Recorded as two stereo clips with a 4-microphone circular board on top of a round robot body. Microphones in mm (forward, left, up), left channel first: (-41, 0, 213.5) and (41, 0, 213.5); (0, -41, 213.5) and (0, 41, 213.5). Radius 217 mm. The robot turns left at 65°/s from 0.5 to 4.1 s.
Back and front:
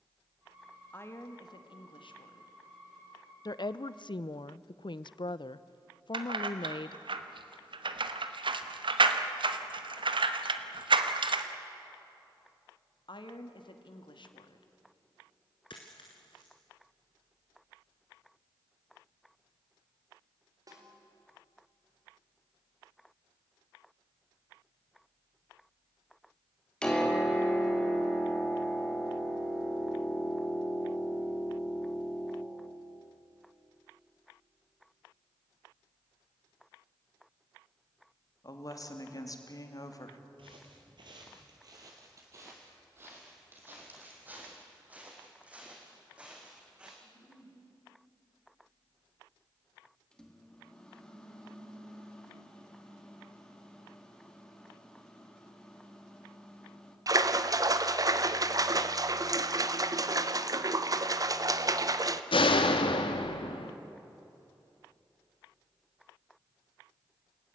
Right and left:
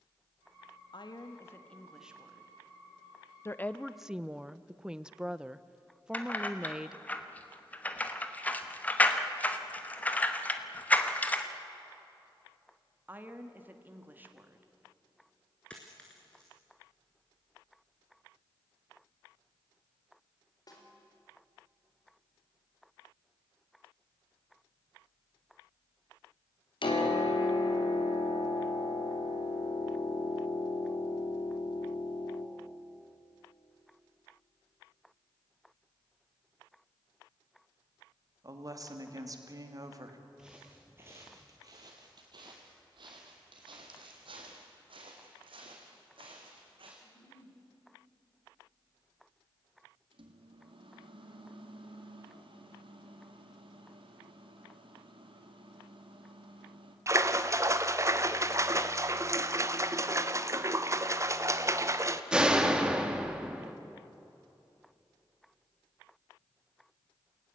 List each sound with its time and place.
0.9 s a woman speaking: 115° right, 1.8 m; by 2.6 s 140° left, 1.8 m
3.5 s a woman speaking: 150° right, 0.7 m; by 7.0 s 170° left, 0.7 m
6.1 s keys jangling: 15° right, 1.1 m
13.1 s a woman speaking: 160° left, 1.7 m
15.7 s a dropped coin: 165° right, 0.9 m
20.7 s a snare drum: 45° right, 4.5 m
26.8 s a piano: 100° right, 3.5 m
38.4 s a woman speaking: 135° left, 2.5 m
40.4 s footsteps: 5° left, 1.1 m; by 46.9 s 75° left, 3.5 m
47.0 s a giggle: 130° right, 4.5 m
50.1 s a microwave: 100° left, 2.5 m
57.1 s a splash: 40° left, 1.0 m
62.3 s a door slam: 170° left, 1.1 m